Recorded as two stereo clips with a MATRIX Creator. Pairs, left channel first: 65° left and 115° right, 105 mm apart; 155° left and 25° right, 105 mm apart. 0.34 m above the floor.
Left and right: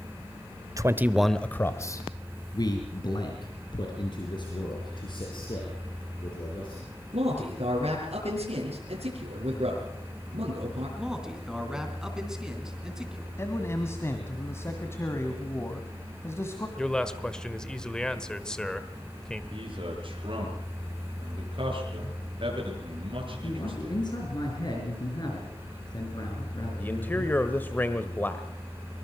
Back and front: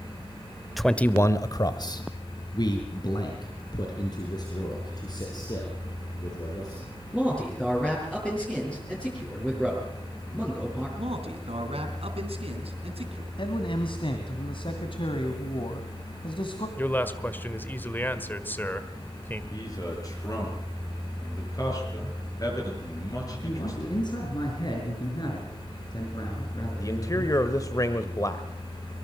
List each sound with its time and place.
0.8 s a man speaking: 110° right, 0.9 m; by 6.8 s 110° left, 7.5 m
7.1 s a man speaking: 125° right, 7 m
11.0 s a man speaking: 30° right, 4 m
13.4 s a man speaking: 130° left, 2.0 m
16.8 s a man speaking: 135° left, 1.4 m
19.5 s a man speaking: 150° right, 7.5 m
23.3 s a man speaking: 115° left, 5.5 m
26.8 s a man speaking: 130° left, 1.1 m